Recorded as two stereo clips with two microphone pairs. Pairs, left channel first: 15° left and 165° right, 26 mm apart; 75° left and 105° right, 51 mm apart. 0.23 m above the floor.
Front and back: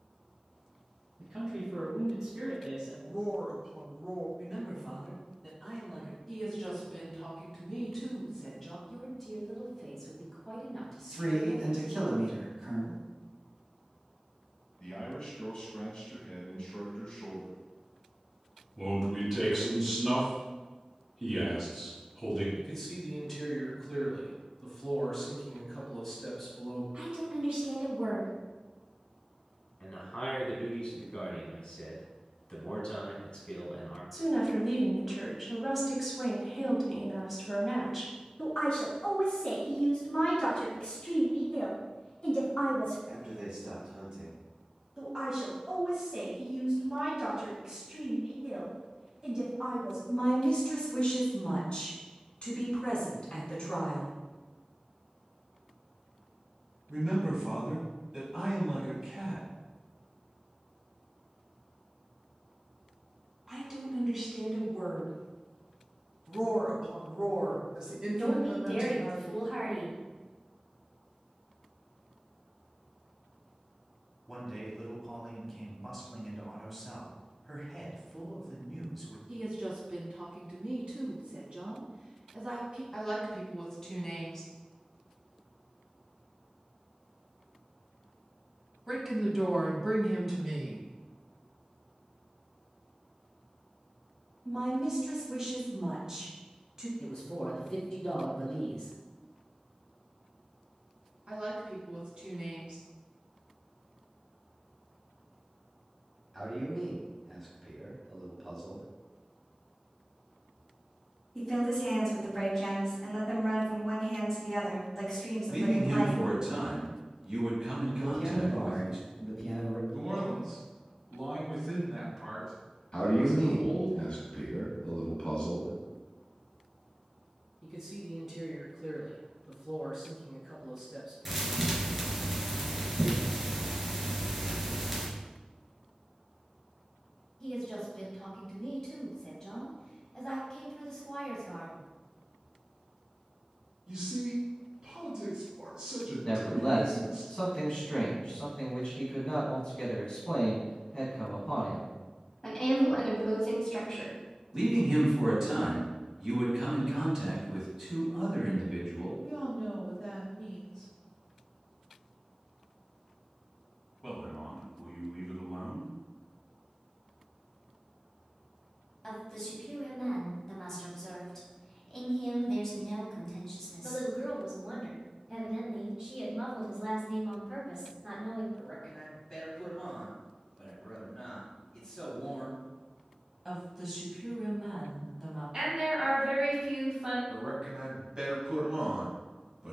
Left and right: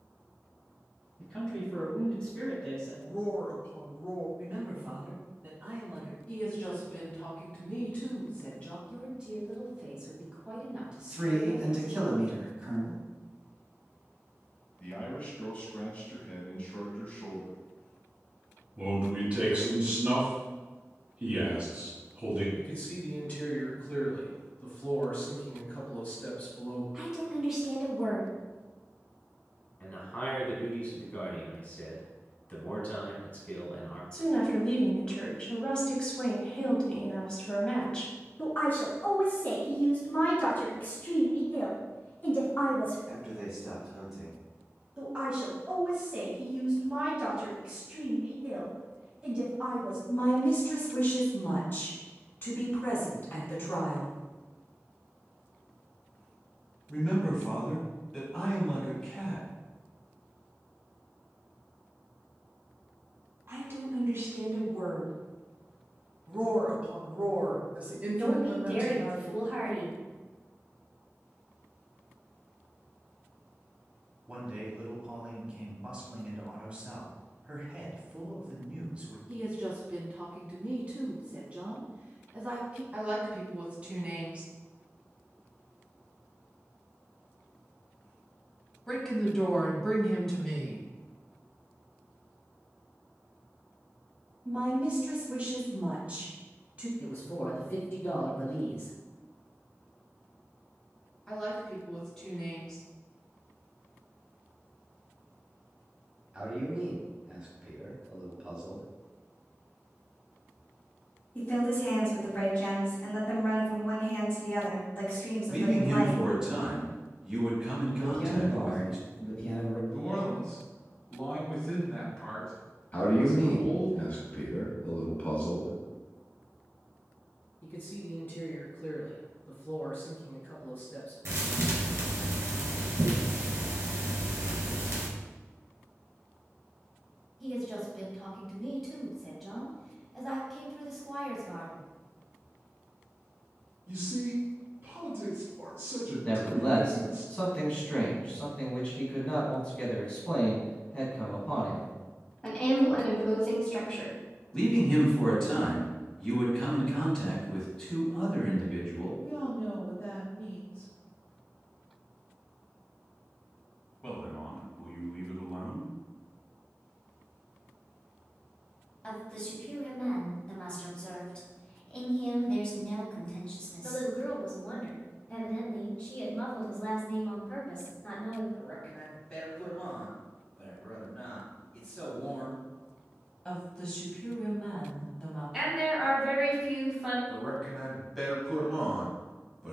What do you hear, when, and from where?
1.2 s a man speaking: 140° left, 1.5 m
3.0 s a woman speaking: 120° left, 2.0 m
4.4 s a man speaking: 105° right, 1.2 m
6.3 s a woman speaking: 85° left, 1.4 m
8.9 s a woman speaking: 55° right, 1.6 m
11.1 s a man speaking: 165° right, 2.0 m
14.8 s a man speaking: 35° left, 1.7 m
18.8 s a man speaking: 105° right, 1.3 m
22.6 s a man speaking: 85° left, 1.3 m
26.9 s a woman speaking: 175° right, 1.5 m
29.8 s a man speaking: 35° left, 1.4 m
34.1 s a woman speaking: 110° left, 1.0 m
38.4 s a woman speaking: 40° left, 2.0 m
43.1 s a man speaking: 175° left, 1.6 m
45.0 s a woman speaking: 145° right, 1.1 m
50.1 s a woman speaking: 50° left, 1.7 m
56.9 s a man speaking: 145° left, 1.2 m
63.5 s a woman speaking: 100° right, 1.8 m
66.3 s a woman speaking: 145° right, 1.2 m
68.2 s a woman speaking: 100° right, 1.3 m
74.3 s a man speaking: 80° right, 1.0 m
79.3 s a woman speaking: 160° right, 2.0 m
82.9 s a woman speaking: 50° right, 1.3 m
88.9 s a woman speaking: 140° left, 1.0 m
94.5 s a woman speaking: 125° right, 1.3 m
97.0 s a man speaking: 75° left, 1.6 m
101.3 s a woman speaking: 160° left, 2.0 m
106.3 s a man speaking: 75° right, 1.3 m
111.3 s a woman speaking: 90° left, 1.7 m
115.5 s a man speaking: 165° right, 1.1 m
118.0 s a man speaking: 110° left, 0.9 m
119.9 s a man speaking: 140° left, 1.7 m
122.9 s a man speaking: 40° left, 1.9 m
127.6 s a man speaking: 115° left, 1.9 m
131.2 s a thud: 85° right, 1.5 m
137.4 s a woman speaking: 10° right, 1.5 m
143.9 s a man speaking: 120° right, 1.8 m
146.2 s a man speaking: 25° left, 1.7 m
152.4 s a woman speaking: 35° left, 1.0 m
154.5 s a man speaking: 140° left, 1.7 m
159.2 s a woman speaking: 95° left, 1.3 m
164.0 s a man speaking: 110° left, 1.1 m
169.0 s a woman speaking: 50° left, 1.3 m
173.8 s a woman speaking: 145° left, 1.9 m
178.6 s a man speaking: 35° left, 1.4 m
183.4 s a woman speaking: 125° left, 1.0 m
185.5 s a woman speaking: straight behind, 1.8 m
187.3 s a man speaking: 165° left, 1.1 m